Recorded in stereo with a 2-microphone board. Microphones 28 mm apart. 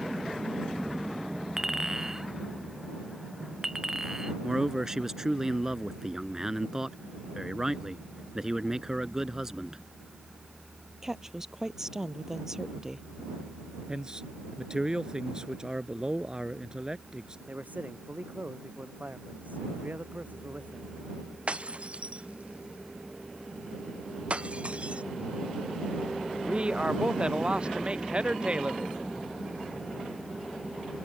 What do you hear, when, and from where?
1.6 s a clink: 15° right (ahead or behind)
4.4 s a man speaking: 20° right (ahead or behind)
11.0 s a woman speaking: 15° right (ahead or behind)
13.9 s a man speaking: 30° right (ahead or behind)
17.5 s a man speaking: 75° right (ahead or behind)
21.5 s breaking glass: 45° right (ahead or behind)
26.4 s a man speaking: 35° right (ahead or behind)